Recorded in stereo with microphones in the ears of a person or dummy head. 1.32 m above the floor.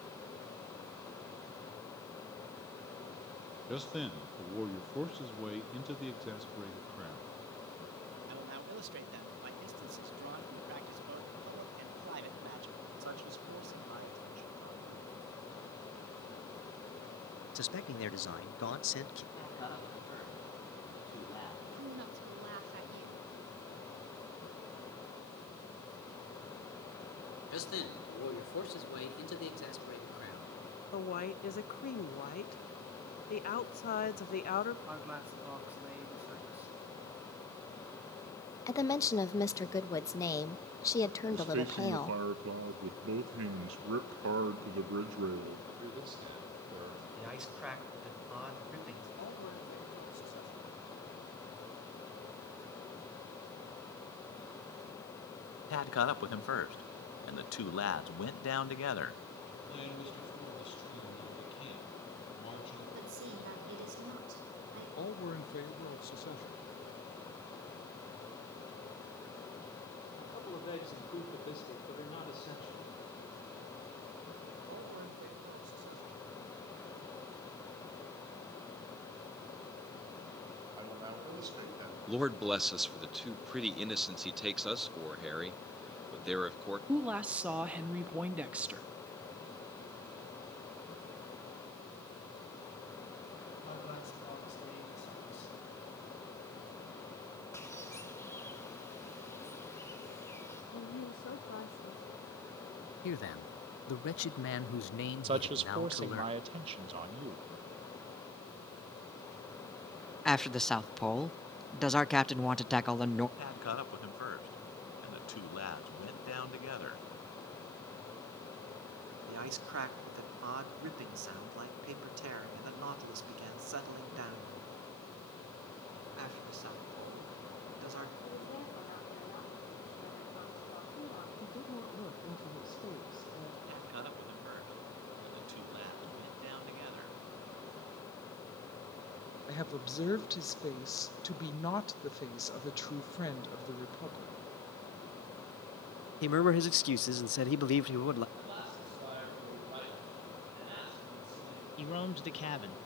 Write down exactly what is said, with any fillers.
Just then, the warrior forced his way into the exasperated crowd. I will now illustrate that by instances drawn from the practice both of public and private magic, such as force and body touch. Suspecting their design, God sent... To laugh. I'm not to laugh at you. Just then, the warrior forced his way into the exasperated crowd. The white is a cream white. The outsides of the outer glass box may differ. At the mention of Mister Goodwood's name, she had turned a little pale. The Firecloud with both hands gripped hard to the bridge rail. Through this step, the ice cracked with an odd ripping. Tad caught up with him first, and the two lads went down together. All were in favor of secession. A couple of eggs improve the biscuit, but they're not essential. All were in favor of secession. I will now illustrate that. Lord bless us for the two pretty innocents he takes us for, Harry. But they're of course. Who last saw Henry Poindexter? Here then, the wretched man whose names such as forcing my attentions on you. After the South Pole, does our captain want to tackle the North? Tad caught up with him first, and the two lads went down together. The ice cracked with an odd ripping sound like paper tearing, and the Nautilus began settling down. After the South Pole, does our Caught up with him first, and the two lads went down together. I have observed his face to be not the face of a true friend of the Republic. He murmured his excuses and said he believed he would like. He roamed the cabin,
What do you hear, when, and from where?
3.7 s a man speaking: centre (ahead or behind), 1.0 m
8.3 s a man speaking: 65° right (ahead or behind), 1.7 m
13.0 s a man speaking: 90° right, 2.5 m
17.6 s a man speaking: 60° left (ahead or behind), 0.7 m
19.3 s a man speaking: 25° left (ahead or behind), 4 m
21.7 s a woman speaking: 60° right (ahead or behind), 1.9 m
27.5 s a man speaking: 75° left (ahead or behind), 4 m
30.9 s a woman speaking: 50° left (ahead or behind), 1.1 m
34.9 s a man speaking: 5° right (ahead or behind), 2 m
38.7 s a woman speaking: 20° left (ahead or behind), 1.1 m
41.3 s a man speaking: 75° right (ahead or behind), 1.7 m
45.7 s a man speaking: 30° right (ahead or behind), 3 m
47.1 s a man speaking: 10° right (ahead or behind), 5.5 m
49.2 s a man speaking: 70° left (ahead or behind), 4 m
55.7 s a man speaking: 85° left, 1.3 m
59.5 s a man speaking: 30° left (ahead or behind), 9.5 m
62.9 s a woman speaking: 60° right (ahead or behind), 4 m
65.0 s a man speaking: 45° left (ahead or behind), 0.9 m
70.2 s a man speaking: 30° left (ahead or behind), 4 m
74.7 s a man speaking: 55° right (ahead or behind), 5 m
80.8 s a man speaking: 25° right (ahead or behind), 7 m
82.1 s a man speaking: 5° right (ahead or behind), 0.7 m
86.9 s a woman speaking: 10° right (ahead or behind), 1.3 m
93.7 s a man speaking: 35° left (ahead or behind), 7 m
97.5 s a bird: 15° left (ahead or behind), 2.0 m
100.7 s a woman speaking: 60° left (ahead or behind), 0.8 m
103.0 s a man speaking: 70° left (ahead or behind), 0.6 m
105.2 s a man speaking: 35° right (ahead or behind), 1.1 m
110.2 s a man speaking: centre (ahead or behind), 0.5 m
113.4 s a man speaking: 80° left, 1.3 m
119.3 s a man speaking: 85° right, 3 m
126.2 s a man speaking: 85° right, 5 m
128.2 s a woman speaking: 40° left (ahead or behind), 4.5 m
131.4 s a woman speaking: 25° left (ahead or behind), 1.1 m
133.7 s a man speaking: 70° right (ahead or behind), 2 m
139.5 s a woman speaking: 20° left (ahead or behind), 1.2 m
146.2 s a man speaking: 75° left (ahead or behind), 0.6 m
148.4 s a man speaking: 30° right (ahead or behind), 9 m
151.8 s a man speaking: 35° left (ahead or behind), 1.1 m